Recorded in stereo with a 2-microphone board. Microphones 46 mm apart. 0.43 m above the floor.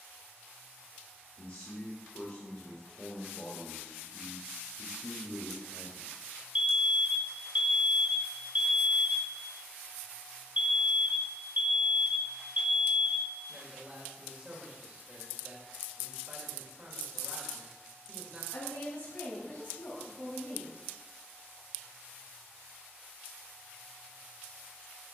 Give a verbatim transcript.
and see persons with torn bodies peculiarly happy. Nevertheless, he was so much disturbed that, in spite of his son's harassment, he was not only in the spring. Let us look before we leave.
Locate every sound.
1.4 s a man speaking: 35° left (ahead or behind), 1.7 m
6.5 s a fire alarm: 30° right (ahead or behind), 2.5 m
13.5 s a man speaking: 25° right (ahead or behind), 2 m
18.5 s a woman speaking: 50° left (ahead or behind), 3.5 m